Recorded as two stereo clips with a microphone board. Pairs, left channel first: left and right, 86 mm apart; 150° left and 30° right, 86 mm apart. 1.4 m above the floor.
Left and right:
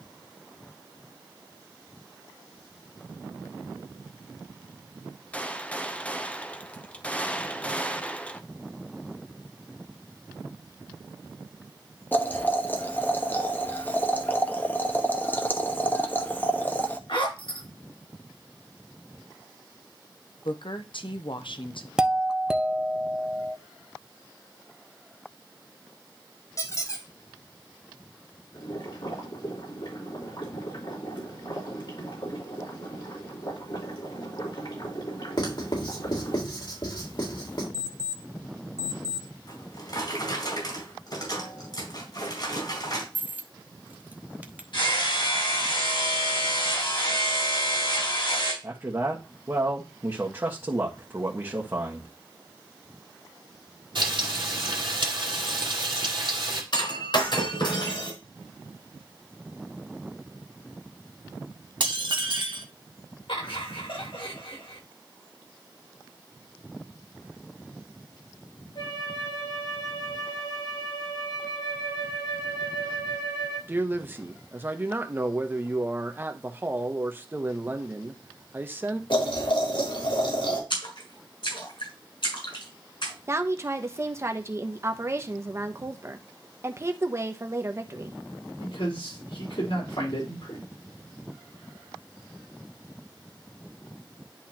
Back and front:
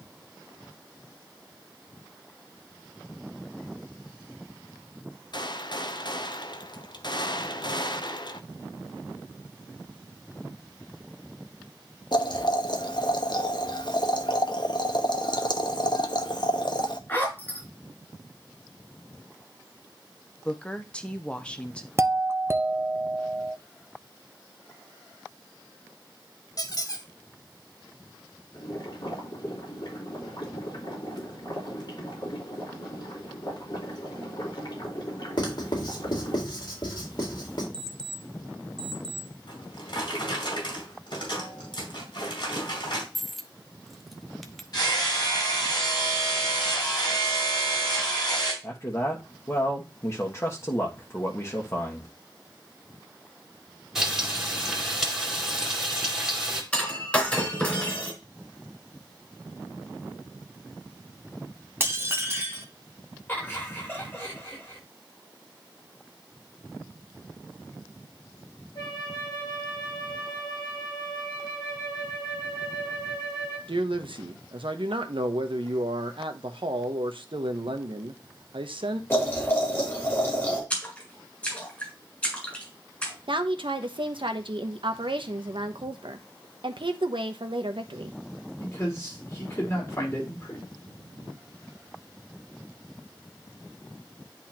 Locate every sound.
5.3 s a gunshot: 160° left, 0.7 m
12.1 s boiling: 155° left, 1.0 m
17.1 s a zipper: 85° left, 4.5 m
20.4 s a woman speaking: 70° left, 0.7 m
22.0 s a doorbell: 15° right, 0.6 m
26.6 s a squeak: 125° left, 1.1 m
28.5 s boiling: 115° left, 3.5 m
35.4 s writing: 115° left, 4 m
37.7 s an alarm clock: 130° right, 1.2 m
39.5 s a drawer: 125° left, 4.5 m
43.1 s a dropped coin: 125° right, 0.8 m
44.7 s hammering: 110° left, 4 m
48.6 s a man speaking: 150° right, 1.3 m
54.0 s frying: 115° right, 2 m
56.7 s breaking glass: 80° left, 3 m
61.8 s dishes clattering: 90° right, 1.3 m
63.3 s laughter: 85° left, 3 m
68.8 s a flute: 115° left, 4 m
73.7 s a man speaking: 25° right, 1.1 m
79.1 s boiling: 85° left, 3.5 m
80.7 s a splash: 80° left, 3.5 m
83.3 s a woman speaking: 35° right, 1.0 m
88.6 s a man speaking: 95° left, 3.5 m